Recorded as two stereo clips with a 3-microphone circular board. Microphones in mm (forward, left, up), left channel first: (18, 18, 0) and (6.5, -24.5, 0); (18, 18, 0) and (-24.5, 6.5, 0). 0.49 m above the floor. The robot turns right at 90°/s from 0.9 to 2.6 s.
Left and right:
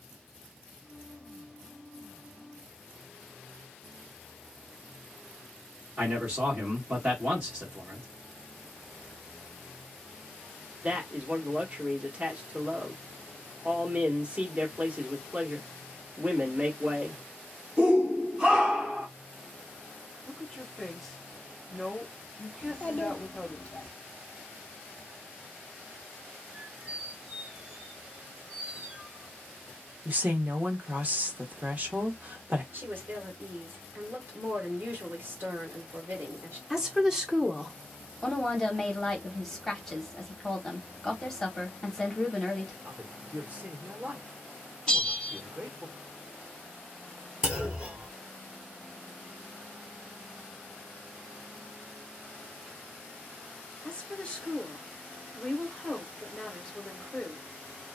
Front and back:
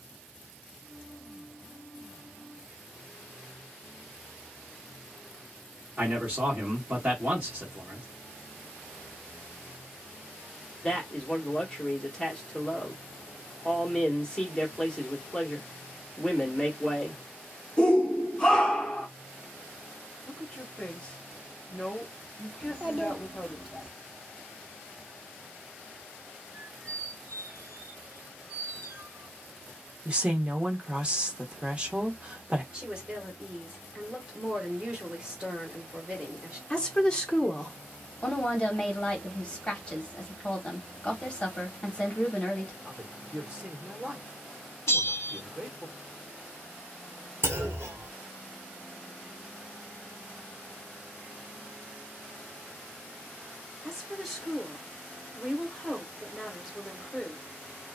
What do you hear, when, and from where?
6.0 s a man speaking: 135° right, 1.3 m
10.8 s a man speaking: 50° right, 1.0 m
17.8 s a shout: 45° right, 1.1 m
20.3 s a woman speaking: 5° right, 1.1 m
22.6 s a child speaking: 125° left, 0.8 m
26.5 s a squeak: 165° right, 1.0 m
30.1 s a woman speaking: 115° right, 0.9 m
32.7 s a woman speaking: 100° right, 1.5 m
36.7 s a woman speaking: 35° right, 0.9 m
38.2 s a woman speaking: 10° left, 1.2 m
42.9 s a man speaking: 110° right, 1.4 m
44.9 s a bell: 5° left, 0.7 m
47.4 s a clunk: 170° right, 1.1 m
53.8 s a woman speaking: 115° left, 1.4 m